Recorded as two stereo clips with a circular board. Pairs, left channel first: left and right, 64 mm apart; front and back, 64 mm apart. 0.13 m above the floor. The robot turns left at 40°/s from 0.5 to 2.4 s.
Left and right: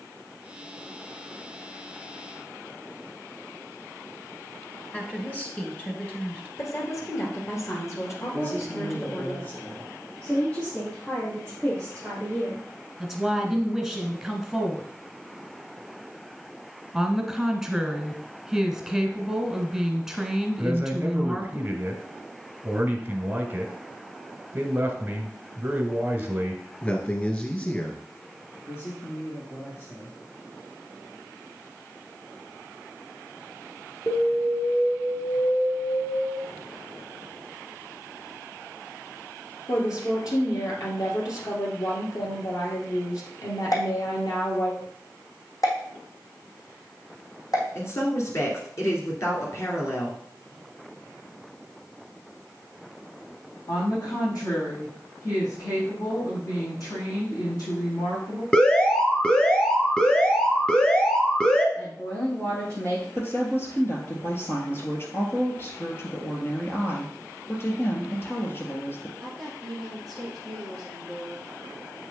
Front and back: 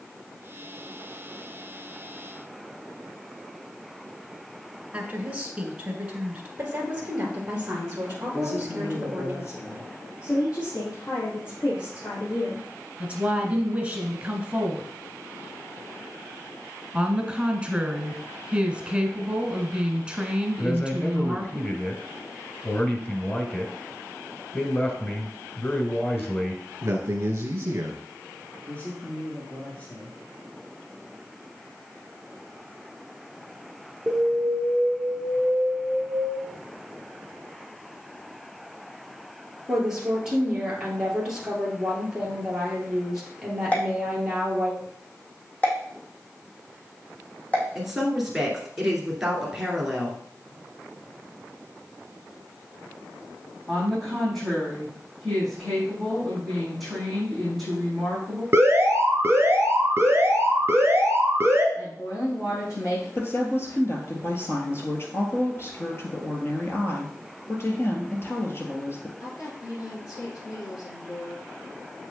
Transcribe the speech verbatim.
After his speech, I returned. The set was conducted by ScienceWorks Office of Spiritual Growth. So he just stayed tired its pace throughout a year. That's why I didn't wish him to come forward. On the contrary, he is capable of being trained but into... As I never repeated it, or anything like it, they left me, very wisely. Nothing is easier. This is the meaning of what I say. For this fourteen year, I never discovered one thing that I have used, and that may I now wipe. In some respects, it is without a parallel. On the contrary, he is capable of being trained into remarkable... And boiling water to make... But Zeb was conducted by signs which, although obscure to the ordinary eye, were to him intelligible as the... At that meeting, Saint Tables were...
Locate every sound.
4.9 s a woman speaking: 135° left, 1.6 m
6.6 s a woman speaking: 120° left, 3 m
8.3 s a man speaking: 35° left, 3.5 m
10.2 s a woman speaking: 25° left, 4 m
13.0 s a woman speaking: 165° right, 1.1 m
16.9 s a woman speaking: 155° right, 1.0 m
20.6 s a man speaking: 40° right, 1.7 m
26.8 s a man speaking: 150° left, 2.5 m
28.7 s a man speaking: 60° left, 2 m
34.1 s an alarm: 100° left, 1.5 m
39.7 s a woman speaking: 100° left, 3 m
43.7 s a pop: 65° left, 2.5 m
47.8 s a woman speaking: 100° left, 2.5 m
53.7 s a woman speaking: 85° left, 5 m
58.5 s an alarm: 155° left, 1.6 m
61.8 s a woman speaking: 30° left, 5 m
63.1 s a woman speaking: 45° left, 2 m
69.2 s a woman speaking: 5° left, 3.5 m